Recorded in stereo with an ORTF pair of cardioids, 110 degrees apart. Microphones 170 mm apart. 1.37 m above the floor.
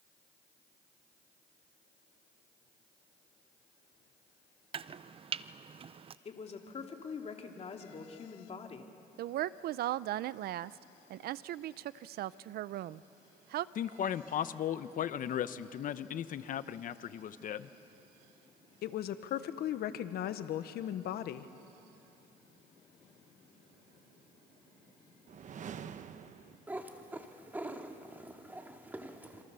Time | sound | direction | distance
4.7 | chopping | 35° right | 0.6 m
6.2 | a woman speaking | 40° left | 2.5 m
9.2 | a woman speaking | 65° right | 0.6 m
13.8 | a man speaking | 55° left | 1.0 m
18.8 | a woman speaking | 70° left | 1.3 m
25.3 | a whoosh | 45° right | 1.0 m
26.7 | a cat meowing | 10° right | 1.8 m